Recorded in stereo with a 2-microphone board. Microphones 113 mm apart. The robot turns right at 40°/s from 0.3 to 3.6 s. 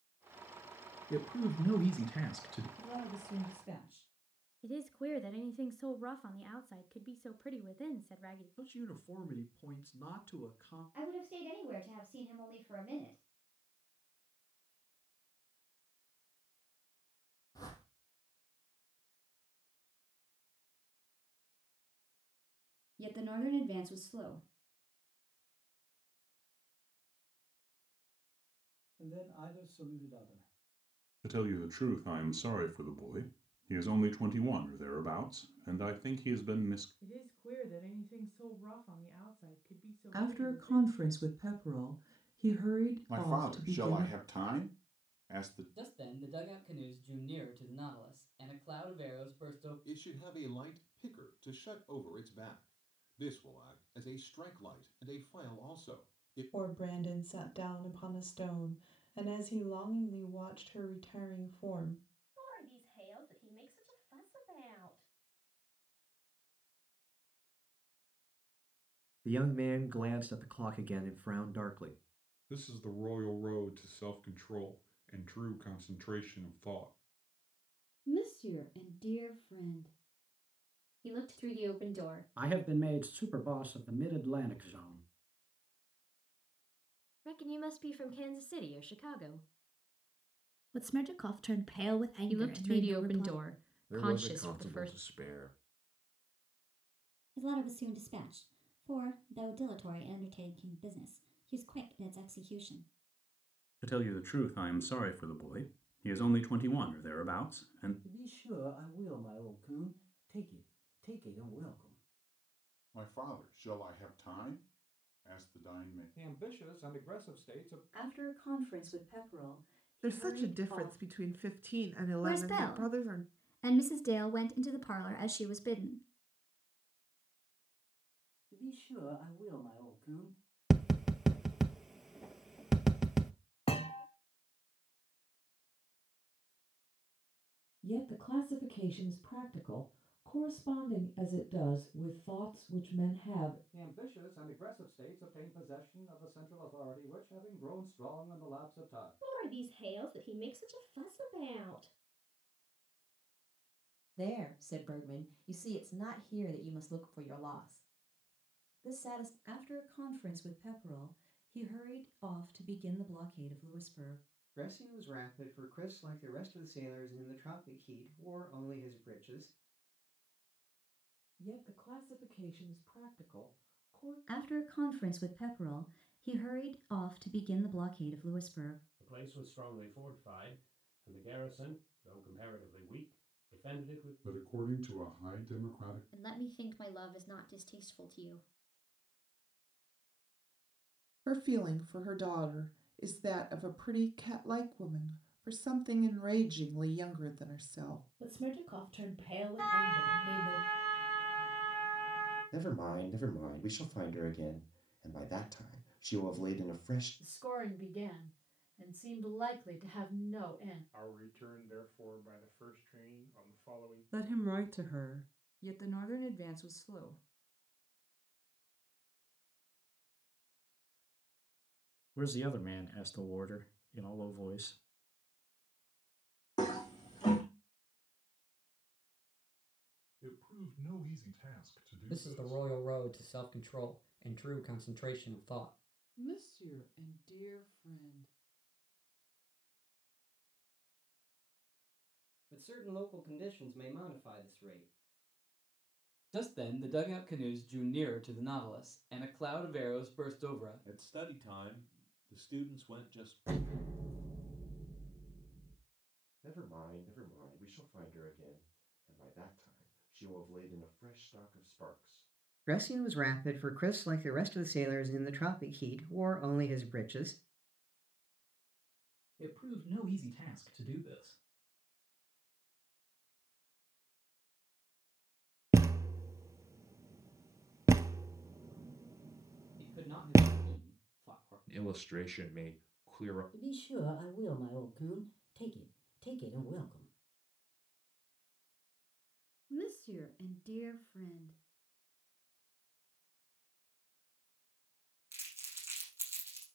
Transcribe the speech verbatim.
It proved no easy task to do. A lot of the soon dispatched. It is queer that anything so rough on the outside could be so pretty within, said Raggedy. Such uniformity points not to a com. I would have stayed anywhere to have seen him only for a minute. Yet the northern advance was slow. And then either saluted other. To tell you the truth, I am sorry for the boy. He is only twenty-one or thereabouts, and I think he has been mis- It is queer that anything so rough on the outside could be so... After a conference with Pepperell, he hurried My off father, to begin... shall I have time? Asked the... Just then, the dugout canoes drew nearer to the Nautilus, and a cloud of arrows burst over... It should have a light picker to shut over its back. This will act as a strike light and a file also. It... Poor Brandon sat down upon a stone, and as he longingly watched her retiring form... What are these hails that he makes such a fuss about? The young man glanced at the clock again and frowned darkly. This is the royal road to self-control and true concentration of thought. Monsieur and dear friend. He looked through the open door. I have been made super boss of the Mid-Atlantic Zone. Reckon you must be from Kansas City or Chicago. But Smerdyakov turned pale with anger. He looked through the open door, there conscious of the first despair. His letter was soon dispatched, for, though dilatory in undertaking business, he was quick in its execution. To tell you the truth, I am sorry for the boy. He is only twenty-one or thereabouts, and... To be sure, I will, my old coon. Take it, take it, and welcome. My father, shall I have time? Asked the dying man. The ambitious and aggressive states of... After a conference with Pepperell... There's such a difference off. between fifteen and eleven. Where's Belle? Brothers are... And Missus Dale went into the parlor as she was bidden. To be sure, I will, my old coon. Yet the classification is practical, corresponding as it does with thoughts which men have. The ambitious and aggressive states obtain possession of the central authority which, having grown strong in the lapse of time. What are these hails that he makes such a fuss about? There, said Bergman, you see it's not here that you must look for your loss. This satisfied. After a conference with Pepperell, he hurried off to begin the blockade of Louisbourg. Dressing was rapid, for Chris, like the rest of the sailors in the tropic heat, wore only his breeches. Yet the classification is practical. Cor- After a conference with Pepperell, he hurried off to begin the blockade of Louisbourg. The place was strongly fortified, and the garrison, though comparatively weak, defended it with... But according to a high democratic... And let me think my love is not distasteful to you. Her feeling for her daughter is that of a pretty cat-like woman for something enragingly younger than herself. But Smerdyakov turned pale with anger and made no... Never mind, never mind. We shall find her again, and by that time she will have laid in a fresh... The scoring began, and seemed likely to have no end. Our return, therefore, by the first train on the following... Let him write to her. Yet the northern advance was slow. Where's the other man? Asked the warder, in a low voice. It proved no easy task to do this. This is the royal road to self-control and true concentration of thought. Monsieur and dear friend. But certain local conditions may modify this rate. Just then, the dugout canoes drew nearer to the Nautilus, and a cloud of arrows burst over us. At study time, the students went just... Never mind, never mind. We shall find her again, and by that time, she will have laid in a fresh stock of sparks. Dressing was rapid, for Chris, like the rest of the sailors in the tropic heat, wore only his breeches. It proved no easy task to do this. It could not have been eaten, thought Horton. Illustration may clear up. To be sure, I will, my old coon. Take it, take it, and welcome. Monsieur and dear friend.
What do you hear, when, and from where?
1.1 s a man speaking: 125° left, 1.3 m; by 2.7 s 170° right, 1.3 m
2.8 s a woman speaking: 165° left, 3 m; by 4.1 s 160° right, 3 m
4.6 s a woman speaking: centre (ahead or behind), 1.3 m
8.6 s a man speaking: 20° left (ahead or behind), 1.7 m
10.9 s a woman speaking: 15° right (ahead or behind), 3 m
17.6 s a whoosh: 35° left (ahead or behind), 2.5 m
23.0 s a woman speaking: 35° right (ahead or behind), 1.8 m
29.0 s a man speaking: 35° right (ahead or behind), 4.5 m
31.2 s a man speaking: 35° right (ahead or behind), 1.6 m
37.0 s a woman speaking: 5° left (ahead or behind), 2 m
40.1 s a woman speaking: 30° right (ahead or behind), 1.5 m
43.1 s a man speaking: 30° right (ahead or behind), 2.5 m
45.8 s a man speaking: 50° right (ahead or behind), 4.5 m
49.9 s a man speaking: 40° left (ahead or behind), 2.5 m
56.5 s a woman speaking: 50° left (ahead or behind), 3 m
62.4 s a woman speaking: 15° right (ahead or behind), 8 m
69.2 s a man speaking: 15° right (ahead or behind), 1.1 m
72.5 s a man speaking: 15° left (ahead or behind), 2 m
78.1 s a woman speaking: 45° left (ahead or behind), 1.4 m
81.0 s a woman speaking: 30° right (ahead or behind), 6.5 m
82.4 s a man speaking: 15° right (ahead or behind), 1.4 m
87.2 s a woman speaking: 10° left (ahead or behind), 1.3 m
90.7 s a woman speaking: centre (ahead or behind), 1.2 m
92.3 s a woman speaking: 10° right (ahead or behind), 1.1 m
93.9 s a man speaking: 20° right (ahead or behind), 1.8 m
97.4 s a woman speaking: 65° right (ahead or behind), 2.5 m
103.8 s a man speaking: 20° left (ahead or behind), 1.1 m
108.0 s a man speaking: 15° right (ahead or behind), 5.5 m
112.9 s a man speaking: 35° left (ahead or behind), 3 m
116.2 s a man speaking: 20° left (ahead or behind), 3.5 m
117.9 s a woman speaking: 15° right (ahead or behind), 7.5 m
120.0 s a woman speaking: 20° right (ahead or behind), 1.1 m
122.2 s a woman speaking: 25° left (ahead or behind), 1.3 m
128.5 s a man speaking: 15° right (ahead or behind), 7 m
130.7 s tapping: 5° right (ahead or behind), 0.7 m
133.7 s a thud: 55° left (ahead or behind), 0.9 m
137.8 s a woman speaking: 55° left (ahead or behind), 3 m
143.7 s a man speaking: 15° left (ahead or behind), 4 m
149.2 s a woman speaking: 55° right (ahead or behind), 2.5 m
154.2 s a woman speaking: centre (ahead or behind), 5 m
159.4 s a woman speaking: 20° right (ahead or behind), 2.5 m
164.6 s a man speaking: 15° right (ahead or behind), 4 m
171.4 s a woman speaking: centre (ahead or behind), 4 m
174.3 s a woman speaking: 10° left (ahead or behind), 1.5 m
179.0 s a man speaking: 55° right (ahead or behind), 4 m
184.2 s a man speaking: 55° right (ahead or behind), 5.5 m
186.1 s a woman speaking: 40° left (ahead or behind), 1.4 m
191.3 s a woman speaking: 40° right (ahead or behind), 1.5 m
198.2 s a woman speaking: 55° right (ahead or behind), 2.5 m
199.6 s a trumpet: 10° left (ahead or behind), 5 m
202.5 s a man speaking: 35° left (ahead or behind), 2.5 m
207.2 s a woman speaking: 15° right (ahead or behind), 6 m
210.9 s a man speaking: 15° right (ahead or behind), 6 m
214.1 s a woman speaking: 20° right (ahead or behind), 1.2 m
215.6 s a woman speaking: 30° left (ahead or behind), 1.1 m
222.2 s a man speaking: 25° left (ahead or behind), 1.1 m
226.6 s a toilet flushing: 35° left (ahead or behind), 3.5 m
230.2 s a man speaking: 45° right (ahead or behind), 6.5 m
232.1 s a man speaking: 35° left (ahead or behind), 1.7 m
236.2 s a woman speaking: 40° left (ahead or behind), 2.5 m
242.5 s a man speaking: 15° right (ahead or behind), 3 m
246.3 s a man speaking: 5° right (ahead or behind), 4.5 m
250.8 s a man speaking: 40° right (ahead or behind), 3 m
253.5 s an explosion: 20° right (ahead or behind), 4.5 m
256.4 s a man speaking: 15° right (ahead or behind), 5 m
262.7 s a man speaking: 15° right (ahead or behind), 1.5 m
269.4 s a man speaking: 50° right (ahead or behind), 5.5 m
275.7 s a thud: 25° right (ahead or behind), 0.5 m
279.8 s a man speaking: 30° right (ahead or behind), 3.5 m
281.7 s a man speaking: centre (ahead or behind), 2.0 m
283.5 s a man speaking: 50° left (ahead or behind), 3 m
289.7 s a woman speaking: 15° left (ahead or behind), 1.6 m
295.3 s crumpling: 20° right (ahead or behind), 3 m